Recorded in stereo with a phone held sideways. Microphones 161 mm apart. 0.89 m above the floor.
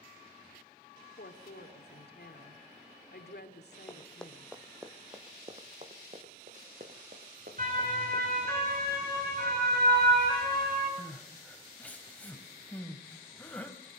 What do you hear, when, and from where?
1.2 s a woman speaking: 75° left (ahead or behind), 2.5 m
3.9 s running footsteps: 15° left (ahead or behind), 1.8 m; by 8.6 s 70° right (ahead or behind), 5 m
7.6 s a siren: 50° right (ahead or behind), 8 m; by 10.9 s 65° right (ahead or behind), 9.5 m
11.0 s crying: 10° left (ahead or behind), 2 m